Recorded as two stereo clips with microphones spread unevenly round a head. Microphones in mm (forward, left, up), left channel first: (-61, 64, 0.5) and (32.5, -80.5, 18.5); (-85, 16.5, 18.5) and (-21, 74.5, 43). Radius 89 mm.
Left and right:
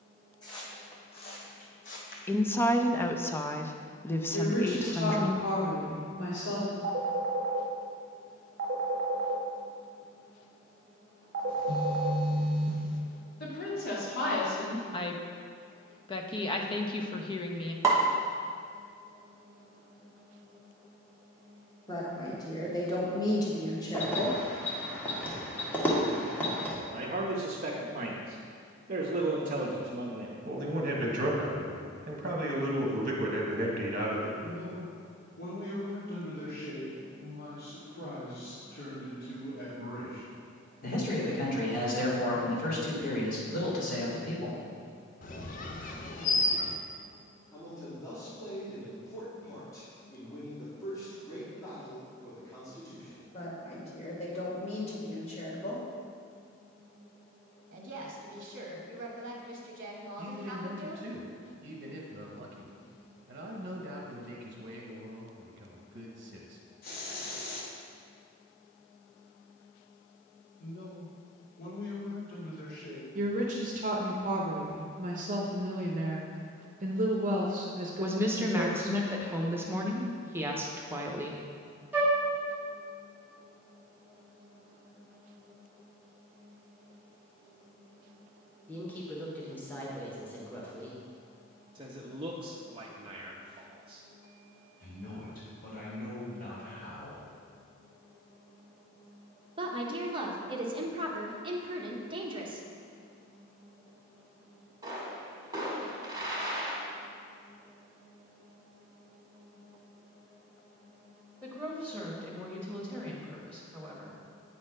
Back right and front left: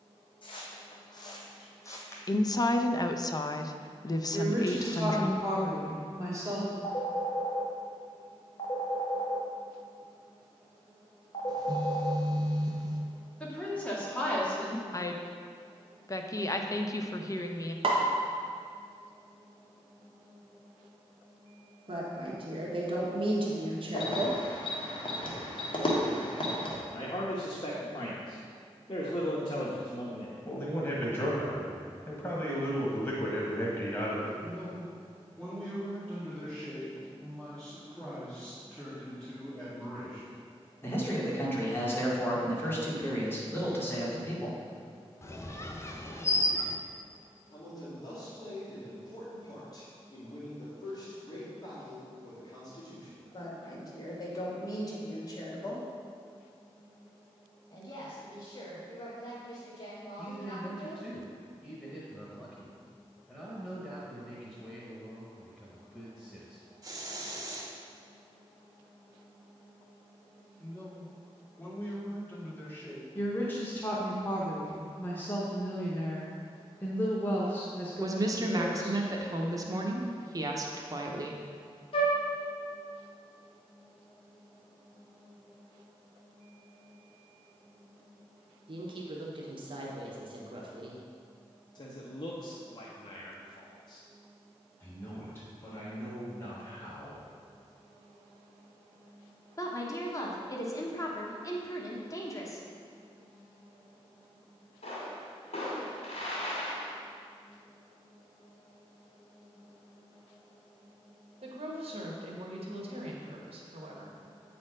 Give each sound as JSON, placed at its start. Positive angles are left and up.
{"t": 0.4, "sound": "footsteps", "azimuth_deg": -170, "distance_m": 2.0}
{"t": 2.3, "sound": "a woman speaking", "azimuth_deg": -165, "distance_m": 0.6}
{"t": 4.3, "sound": "a woman speaking", "azimuth_deg": 100, "distance_m": 2.0}
{"t": 6.8, "sound": "a phone ringing", "azimuth_deg": -90, "distance_m": 1.0}
{"t": 11.5, "sound": "a phone buzzing", "azimuth_deg": 75, "distance_m": 0.9}
{"t": 13.4, "sound": "a woman speaking", "azimuth_deg": 150, "distance_m": 2.5}
{"t": 14.9, "sound": "a woman speaking", "azimuth_deg": 180, "distance_m": 0.8}
{"t": 17.8, "sound": "a pop", "azimuth_deg": 20, "distance_m": 1.0}
{"t": 21.9, "sound": "a woman speaking", "azimuth_deg": 60, "distance_m": 1.4}
{"t": 23.9, "sound": "keys jangling", "azimuth_deg": -155, "distance_m": 1.5}
{"t": 26.9, "sound": "a man speaking", "azimuth_deg": -100, "distance_m": 0.8}
{"t": 30.4, "sound": "a man speaking", "azimuth_deg": -95, "distance_m": 1.4}
{"t": 34.4, "sound": "a man speaking", "azimuth_deg": 140, "distance_m": 2.0}
{"t": 40.8, "sound": "a man speaking", "azimuth_deg": 160, "distance_m": 2.5}
{"t": 45.2, "sound": "a squeak", "azimuth_deg": 160, "distance_m": 0.7}
{"t": 47.5, "sound": "a man speaking", "azimuth_deg": -165, "distance_m": 2.5}
{"t": 53.3, "sound": "a woman speaking", "azimuth_deg": 175, "distance_m": 3.0}
{"t": 57.7, "sound": "a woman speaking", "azimuth_deg": -95, "distance_m": 1.3}
{"t": 60.2, "sound": "a man speaking", "azimuth_deg": -75, "distance_m": 1.0}
{"t": 66.8, "sound": "a hiss", "azimuth_deg": 80, "distance_m": 1.2}
{"t": 70.6, "sound": "a man speaking", "azimuth_deg": 155, "distance_m": 2.5}
{"t": 73.2, "sound": "a woman speaking", "azimuth_deg": -90, "distance_m": 0.8}
{"t": 78.0, "sound": "a woman speaking", "azimuth_deg": 15, "distance_m": 0.8}
{"t": 81.9, "sound": "a flute", "azimuth_deg": -135, "distance_m": 1.2}
{"t": 88.7, "sound": "a woman speaking", "azimuth_deg": 50, "distance_m": 1.1}
{"t": 91.8, "sound": "a man speaking", "azimuth_deg": -120, "distance_m": 0.7}
{"t": 94.8, "sound": "a man speaking", "azimuth_deg": 160, "distance_m": 3.0}
{"t": 99.6, "sound": "a woman speaking", "azimuth_deg": -120, "distance_m": 1.1}
{"t": 104.8, "sound": "a pop", "azimuth_deg": -125, "distance_m": 1.9}
{"t": 111.4, "sound": "a woman speaking", "azimuth_deg": 45, "distance_m": 1.2}